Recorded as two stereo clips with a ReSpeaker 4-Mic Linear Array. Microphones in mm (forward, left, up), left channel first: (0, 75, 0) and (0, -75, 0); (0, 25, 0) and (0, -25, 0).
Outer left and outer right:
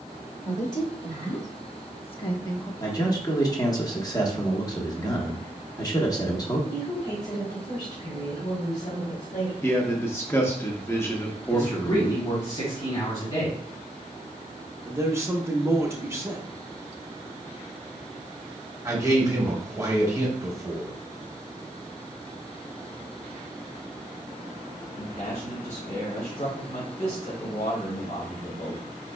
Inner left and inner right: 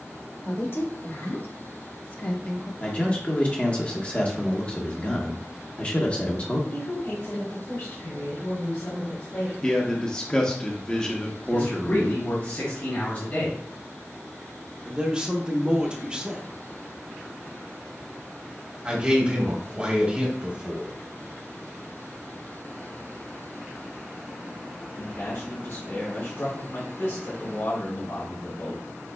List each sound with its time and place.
0.5 s a woman speaking: 55° left (ahead or behind), 1.5 m; by 2.7 s 20° left (ahead or behind), 0.7 m
2.8 s a man speaking: 25° left (ahead or behind), 1.0 m
6.7 s a woman speaking: 50° left (ahead or behind), 1.5 m
9.6 s a man speaking: 15° left (ahead or behind), 0.6 m
11.5 s a man speaking: 35° left (ahead or behind), 1.6 m
14.8 s a man speaking: 20° right (ahead or behind), 0.6 m
18.9 s a man speaking: 20° right (ahead or behind), 1.1 m
25.0 s a man speaking: 60° left (ahead or behind), 2.5 m